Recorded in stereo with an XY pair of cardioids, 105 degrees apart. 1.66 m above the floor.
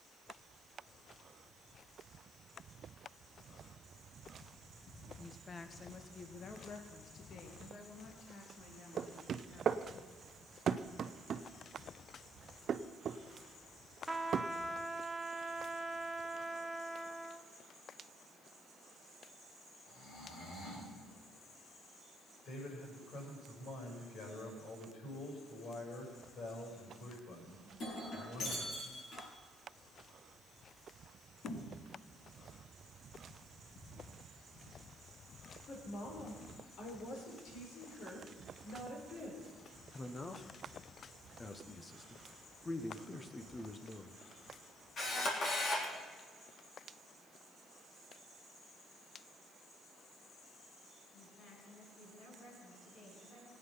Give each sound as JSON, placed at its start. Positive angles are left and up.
{"t": 5.2, "sound": "a woman speaking", "azimuth_deg": 20, "distance_m": 1.1}
{"t": 9.0, "sound": "knocking", "azimuth_deg": -50, "distance_m": 0.6}
{"t": 14.1, "sound": "a trumpet", "azimuth_deg": -10, "distance_m": 0.9}
{"t": 19.9, "sound": "snoring", "azimuth_deg": 65, "distance_m": 5.0}
{"t": 22.4, "sound": "a man speaking", "azimuth_deg": 60, "distance_m": 7.0}
{"t": 27.7, "sound": "breaking glass", "azimuth_deg": 60, "distance_m": 8.0}
{"t": 31.4, "sound": "a thud", "azimuth_deg": 65, "distance_m": 7.0}
{"t": 35.7, "sound": "a woman speaking", "azimuth_deg": 70, "distance_m": 4.5}
{"t": 39.9, "sound": "a man speaking", "azimuth_deg": 25, "distance_m": 1.2}
{"t": 45.0, "sound": "a camera shutter", "azimuth_deg": 45, "distance_m": 3.5}
{"t": 51.1, "sound": "a woman speaking", "azimuth_deg": 60, "distance_m": 7.5}